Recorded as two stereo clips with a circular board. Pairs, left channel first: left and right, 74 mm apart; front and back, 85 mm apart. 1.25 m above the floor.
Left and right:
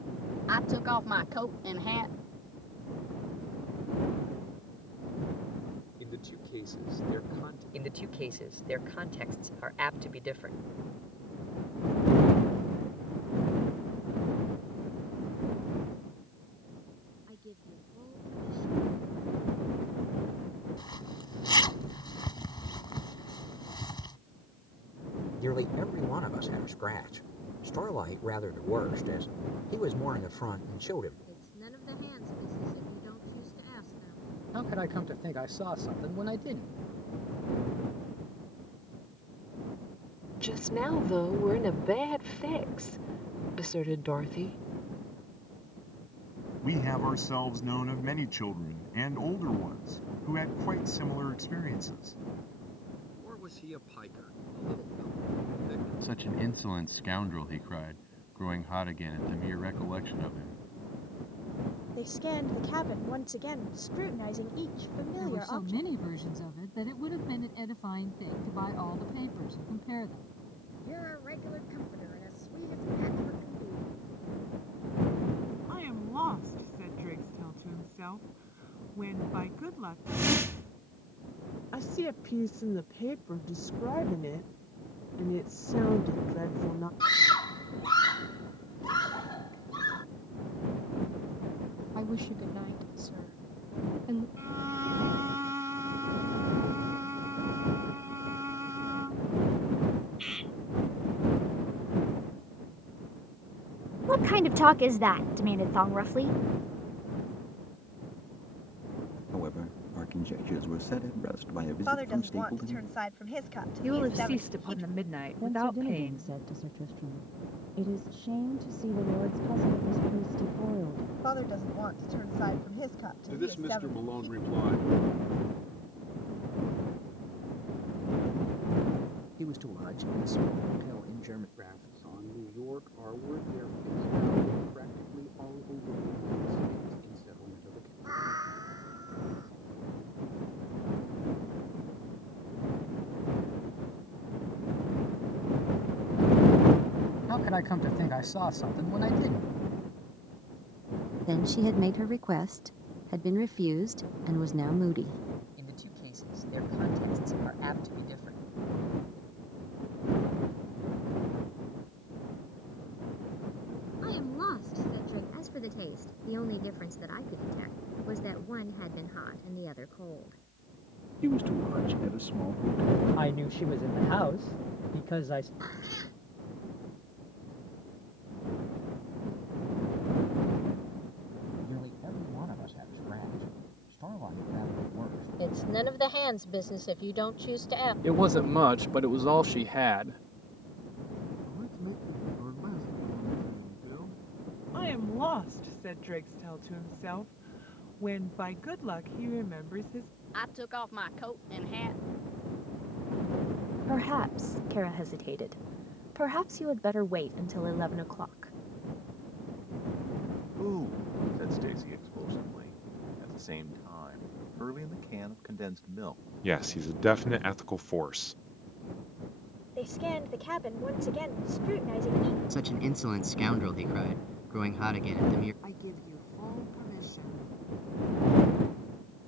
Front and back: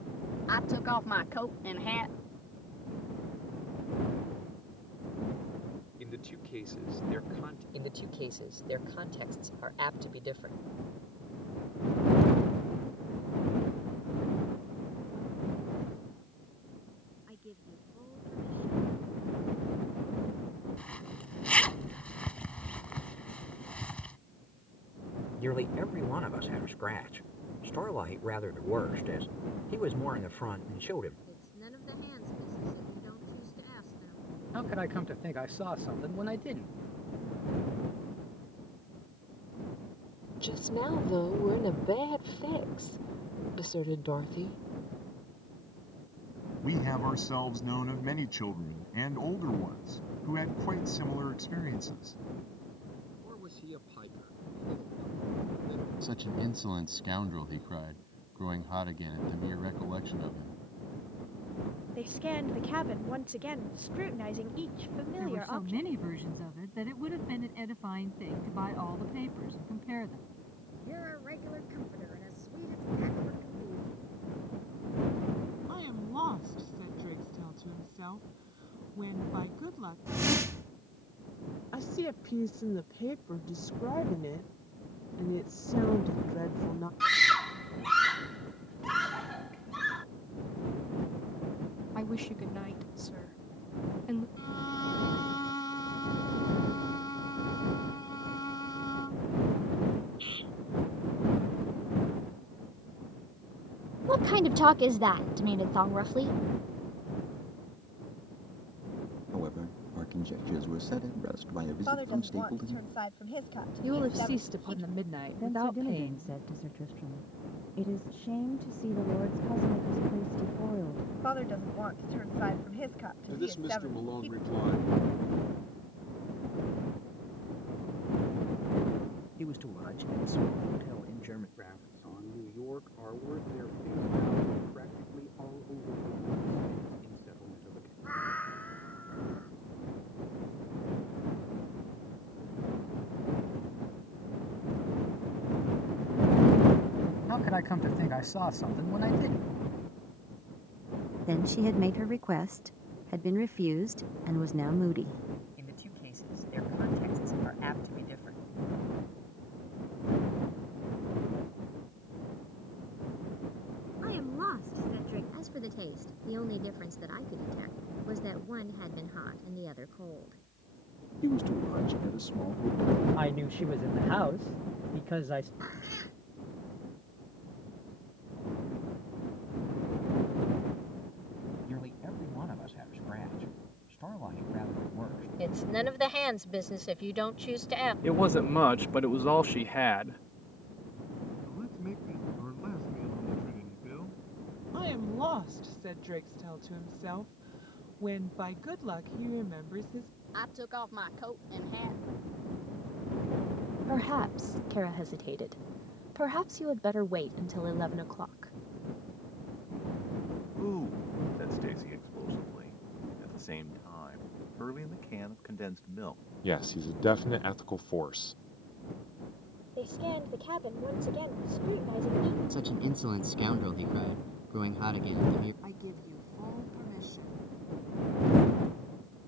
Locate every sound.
0.5 s a woman speaking: 50° right; by 2.2 s 75° right
6.0 s a man speaking: 80° left
7.7 s a man speaking: 160° right
17.3 s a woman speaking: 110° right
20.8 s a zipper: 75° left
25.4 s a man speaking: 65° left
31.3 s a woman speaking: 50° left
34.5 s a man speaking: 110° right
40.4 s a woman speaking: 10° left
46.6 s a man speaking: 45° left
53.2 s a man speaking: straight behind
56.0 s a man speaking: 155° left
62.0 s a woman speaking: 105° left
65.2 s a woman speaking: 110° left
70.8 s a woman speaking: 125° left
75.7 s a woman speaking: 150° right
80.1 s a whoosh: 135° right
81.7 s a woman speaking: 45° left
87.0 s a scream: 90° left
92.0 s a woman speaking: 90° right
94.4 s a violin: 40° right
100.2 s a bird: 175° right
104.1 s a woman speaking: 150° right
109.3 s a man speaking: 145° left
111.9 s a woman speaking: 10° left
113.8 s a woman speaking: 160° right
115.4 s a woman speaking: 70° right
121.2 s a woman speaking: 70° left
123.3 s a man speaking: 25° left
129.4 s a man speaking: 60° right
131.6 s a man speaking: 60° right
138.0 s a cat meowing: 70° right
147.3 s a man speaking: 55° left
151.3 s a woman speaking: 120° right
155.6 s a man speaking: 60° right
164.0 s a woman speaking: 120° left
165.3 s a woman speaking: 135° left
171.2 s a man speaking: 30° right
173.2 s a woman speaking: 115° left
175.6 s a cat meowing: 130° right
181.6 s a man speaking: 80° right
185.4 s a woman speaking: 95° left
188.0 s a man speaking: 65° right
191.5 s a man speaking: 95° right
194.7 s a woman speaking: 145° left
200.3 s a woman speaking: 160° left
203.9 s a woman speaking: 140° right
210.6 s a man speaking: 55° right
216.4 s a man speaking: 5° right
219.8 s a woman speaking: straight behind
222.5 s a man speaking: 175° right
225.6 s a woman speaking: 130° left